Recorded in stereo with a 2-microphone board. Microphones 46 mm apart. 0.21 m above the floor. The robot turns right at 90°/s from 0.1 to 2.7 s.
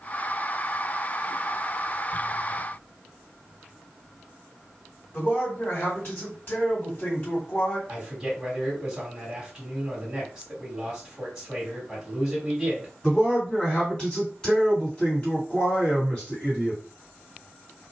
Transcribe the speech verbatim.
The Wagner habit is a terrible thing to acquire. I forget whether it was on that afternoon or the next that we lost Fort Slater, but lose it we did. The Wagner habit is a terrible thing to acquire, Mister Idiot.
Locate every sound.
5.1 s a man speaking: 40° left (ahead or behind), 1.7 m
7.9 s a man speaking: 15° right (ahead or behind), 1.7 m
13.0 s a man speaking: 20° left (ahead or behind), 1.6 m